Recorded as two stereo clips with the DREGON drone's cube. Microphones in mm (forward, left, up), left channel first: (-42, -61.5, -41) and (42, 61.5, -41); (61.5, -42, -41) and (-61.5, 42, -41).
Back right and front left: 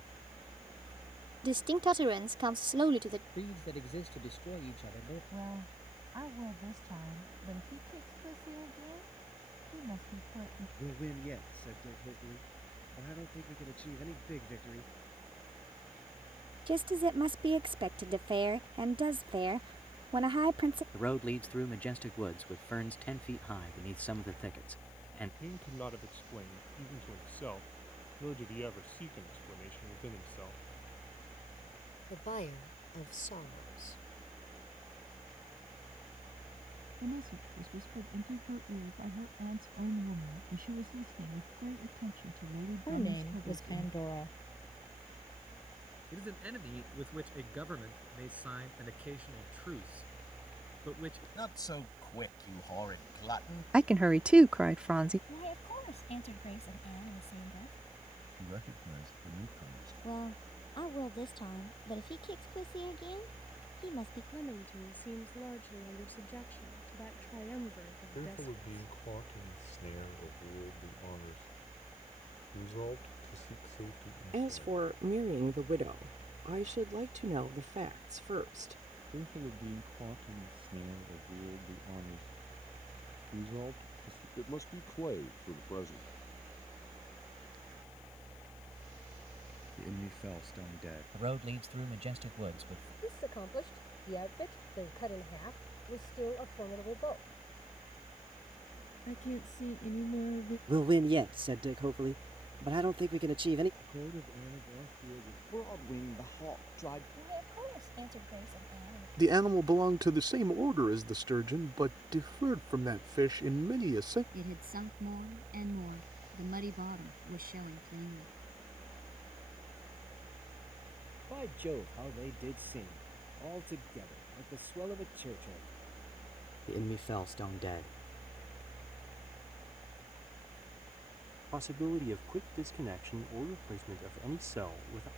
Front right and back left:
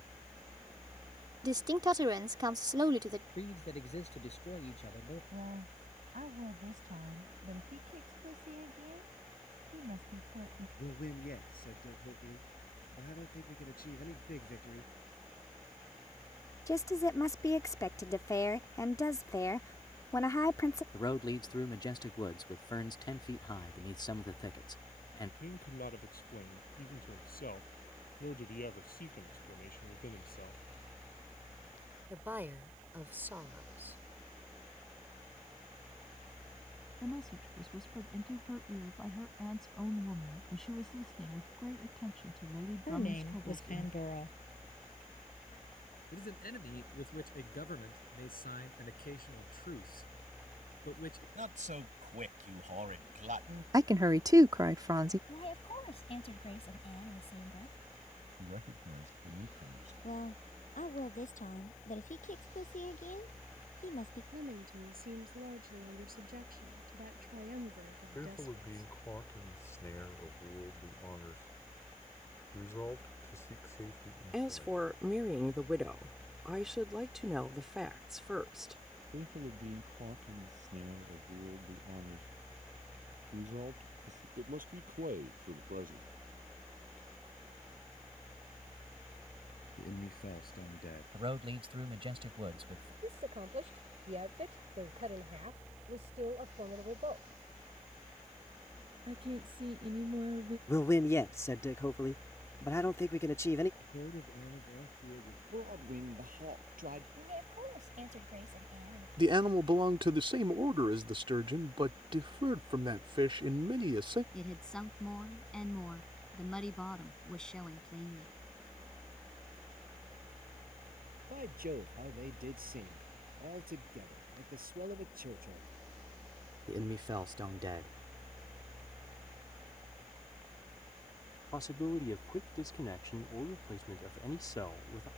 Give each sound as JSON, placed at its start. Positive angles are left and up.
{"t": 1.4, "sound": "a woman speaking", "azimuth_deg": 95}
{"t": 3.3, "sound": "a man speaking", "azimuth_deg": -75}
{"t": 5.3, "sound": "a woman speaking", "azimuth_deg": 120}
{"t": 10.8, "sound": "a man speaking", "azimuth_deg": -45}
{"t": 16.7, "sound": "a woman speaking", "azimuth_deg": 20}
{"t": 20.9, "sound": "a man speaking", "azimuth_deg": -55}
{"t": 25.4, "sound": "a man speaking", "azimuth_deg": -45}
{"t": 32.1, "sound": "a woman speaking", "azimuth_deg": -140}
{"t": 37.0, "sound": "a woman speaking", "azimuth_deg": 55}
{"t": 42.9, "sound": "a woman speaking", "azimuth_deg": -60}
{"t": 46.1, "sound": "a man speaking", "azimuth_deg": -25}
{"t": 51.4, "sound": "a man speaking", "azimuth_deg": 175}
{"t": 53.7, "sound": "a woman speaking", "azimuth_deg": 130}
{"t": 55.3, "sound": "a woman speaking", "azimuth_deg": -80}
{"t": 58.4, "sound": "a man speaking", "azimuth_deg": 115}
{"t": 60.0, "sound": "a woman speaking", "azimuth_deg": -65}
{"t": 64.3, "sound": "a woman speaking", "azimuth_deg": 155}
{"t": 68.2, "sound": "a man speaking", "azimuth_deg": -100}
{"t": 74.3, "sound": "a woman speaking", "azimuth_deg": 60}
{"t": 79.1, "sound": "a man speaking", "azimuth_deg": 110}
{"t": 84.4, "sound": "a man speaking", "azimuth_deg": 165}
{"t": 89.8, "sound": "a man speaking", "azimuth_deg": -35}
{"t": 91.1, "sound": "a man speaking", "azimuth_deg": 95}
{"t": 93.0, "sound": "a woman speaking", "azimuth_deg": 180}
{"t": 99.1, "sound": "a woman speaking", "azimuth_deg": -160}
{"t": 100.7, "sound": "a man speaking", "azimuth_deg": 25}
{"t": 103.8, "sound": "a man speaking", "azimuth_deg": -15}
{"t": 105.5, "sound": "a man speaking", "azimuth_deg": 165}
{"t": 107.2, "sound": "a woman speaking", "azimuth_deg": 120}
{"t": 109.2, "sound": "a man speaking", "azimuth_deg": 105}
{"t": 114.3, "sound": "a woman speaking", "azimuth_deg": 50}
{"t": 121.3, "sound": "a man speaking", "azimuth_deg": 135}
{"t": 126.7, "sound": "a man speaking", "azimuth_deg": -165}
{"t": 131.5, "sound": "a man speaking", "azimuth_deg": 5}